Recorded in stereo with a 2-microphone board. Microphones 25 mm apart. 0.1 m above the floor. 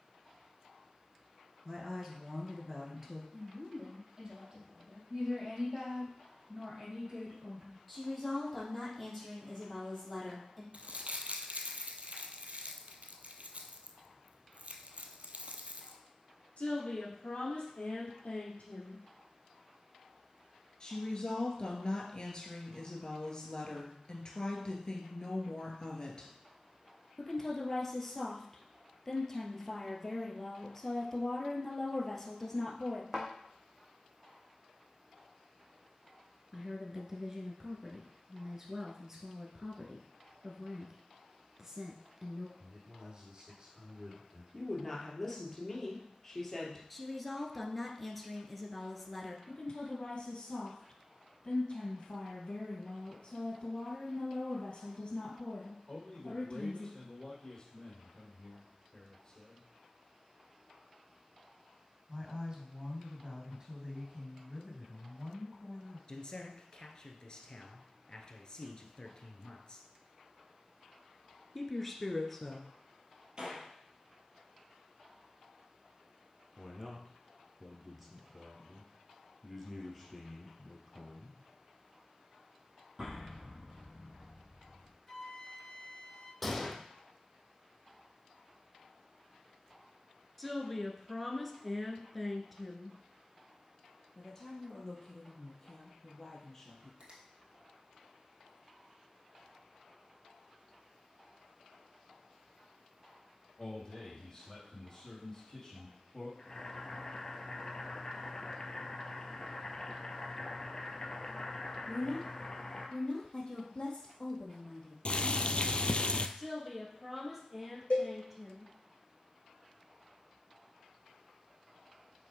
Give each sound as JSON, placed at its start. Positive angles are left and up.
{"t": 1.6, "sound": "a woman speaking", "side_deg": -10, "distance_m": 2.0}
{"t": 3.3, "sound": "a woman speaking", "side_deg": -30, "distance_m": 4.0}
{"t": 5.1, "sound": "a woman speaking", "side_deg": -40, "distance_m": 4.0}
{"t": 7.9, "sound": "a woman speaking", "side_deg": -5, "distance_m": 3.5}
{"t": 10.7, "sound": "crumpling", "side_deg": -60, "distance_m": 0.8}
{"t": 16.6, "sound": "a woman speaking", "side_deg": 55, "distance_m": 2.0}
{"t": 20.8, "sound": "a woman speaking", "side_deg": 35, "distance_m": 2.0}
{"t": 27.2, "sound": "a woman speaking", "side_deg": 10, "distance_m": 1.7}
{"t": 33.1, "sound": "a thud", "side_deg": -20, "distance_m": 3.0}
{"t": 36.5, "sound": "a woman speaking", "side_deg": -15, "distance_m": 1.3}
{"t": 42.6, "sound": "a man speaking", "side_deg": -30, "distance_m": 4.0}
{"t": 44.5, "sound": "a woman speaking", "side_deg": 10, "distance_m": 2.5}
{"t": 46.9, "sound": "a woman speaking", "side_deg": 0, "distance_m": 1.2}
{"t": 49.5, "sound": "a woman speaking", "side_deg": 40, "distance_m": 3.0}
{"t": 55.9, "sound": "a man speaking", "side_deg": 30, "distance_m": 3.0}
{"t": 62.1, "sound": "a woman speaking", "side_deg": -30, "distance_m": 4.5}
{"t": 66.1, "sound": "a man speaking", "side_deg": 35, "distance_m": 1.3}
{"t": 71.5, "sound": "a woman speaking", "side_deg": 5, "distance_m": 1.3}
{"t": 73.4, "sound": "a gunshot", "side_deg": -35, "distance_m": 2.5}
{"t": 76.6, "sound": "a man speaking", "side_deg": -5, "distance_m": 2.5}
{"t": 83.0, "sound": "an explosion", "side_deg": -25, "distance_m": 2.5}
{"t": 85.1, "sound": "a flute", "side_deg": 25, "distance_m": 1.0}
{"t": 86.4, "sound": "a gunshot", "side_deg": 0, "distance_m": 1.0}
{"t": 90.4, "sound": "a woman speaking", "side_deg": 5, "distance_m": 1.1}
{"t": 94.2, "sound": "a woman speaking", "side_deg": 15, "distance_m": 3.0}
{"t": 97.0, "sound": "a finger snap", "side_deg": -40, "distance_m": 2.0}
{"t": 103.6, "sound": "a man speaking", "side_deg": 20, "distance_m": 4.0}
{"t": 106.4, "sound": "boiling", "side_deg": 25, "distance_m": 1.3}
{"t": 111.9, "sound": "a woman speaking", "side_deg": 25, "distance_m": 3.0}
{"t": 115.0, "sound": "boiling", "side_deg": 45, "distance_m": 0.5}
{"t": 116.4, "sound": "a woman speaking", "side_deg": -10, "distance_m": 2.0}
{"t": 117.9, "sound": "a cowbell", "side_deg": 60, "distance_m": 1.7}